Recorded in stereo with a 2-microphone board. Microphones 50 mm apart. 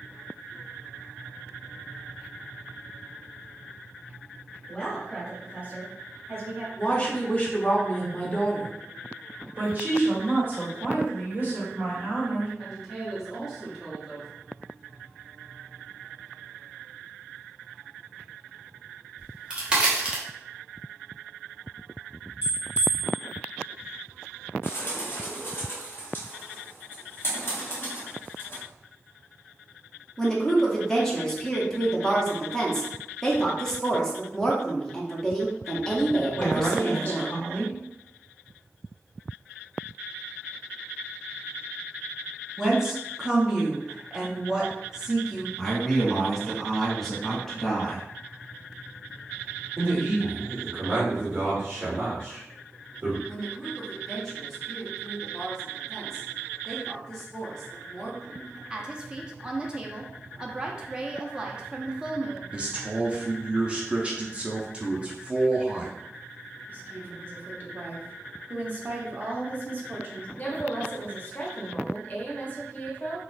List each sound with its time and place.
4.7 s a woman speaking: 20° left (ahead or behind), 1.2 m; by 6.7 s 60° right (ahead or behind), 2 m
6.8 s a woman speaking: 25° left (ahead or behind), 0.8 m
9.6 s a woman speaking: 35° right (ahead or behind), 1.6 m
12.6 s a woman speaking: 10° right (ahead or behind), 1.3 m
19.2 s a crack: 20° right (ahead or behind), 0.9 m
22.4 s a bell: 40° right (ahead or behind), 1.8 m
24.6 s a bird: 45° left (ahead or behind), 1.3 m
30.2 s a woman speaking: 10° left (ahead or behind), 0.8 m
36.4 s a woman speaking: 30° left (ahead or behind), 1.4 m
42.6 s a woman speaking: 10° right (ahead or behind), 0.7 m
45.6 s a man speaking: 5° left (ahead or behind), 1.1 m
49.8 s a man speaking: 45° right (ahead or behind), 1.4 m
53.3 s a woman speaking: 5° left (ahead or behind), 1.1 m
58.7 s a woman speaking: 15° right (ahead or behind), 0.5 m
62.5 s a man speaking: 20° right (ahead or behind), 0.5 m
66.7 s a woman speaking: 40° right (ahead or behind), 0.8 m
70.4 s a woman speaking: 35° left (ahead or behind), 0.7 m